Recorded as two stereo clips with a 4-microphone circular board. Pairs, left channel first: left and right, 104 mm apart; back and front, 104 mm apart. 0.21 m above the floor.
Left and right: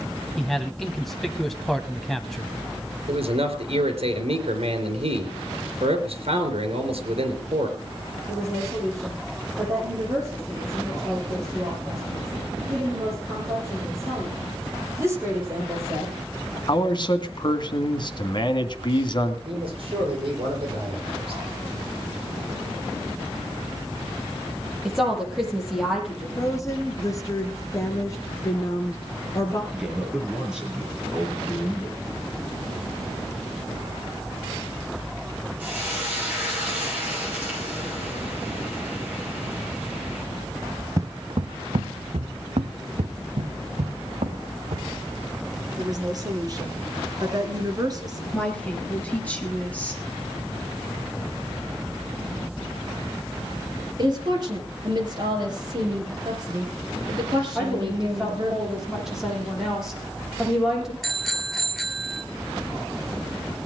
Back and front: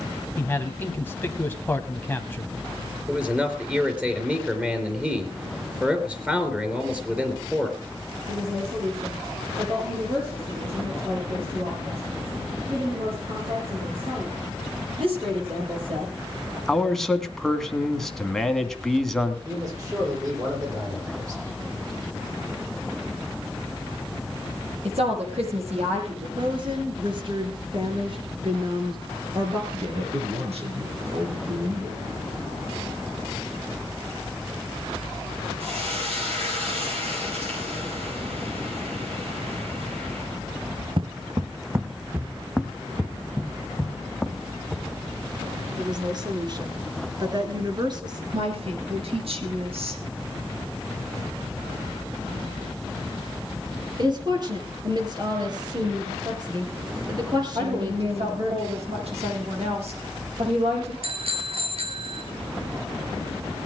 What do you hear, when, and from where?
0.4 s a man speaking: 175° left, 1.1 m
3.1 s a man speaking: 75° right, 4 m
8.3 s a woman speaking: 30° right, 7.5 m
15.0 s a woman speaking: 25° right, 7.5 m
16.7 s a man speaking: 95° left, 2.0 m
19.4 s a man speaking: 55° right, 9.5 m
24.9 s a woman speaking: 5° right, 5.5 m
26.4 s a woman speaking: 35° left, 3.5 m
29.7 s a man speaking: 10° right, 6 m
35.6 s frying: 15° right, 9.5 m
40.8 s footsteps: 20° right, 0.5 m; by 45.0 s 90° right, 3 m
45.8 s a woman speaking: 40° right, 3 m
48.3 s a woman speaking: 15° left, 3.5 m
54.0 s a woman speaking: 45° right, 4.5 m
57.5 s a woman speaking: 5° right, 8.5 m
61.0 s a bicycle bell: straight ahead, 2.5 m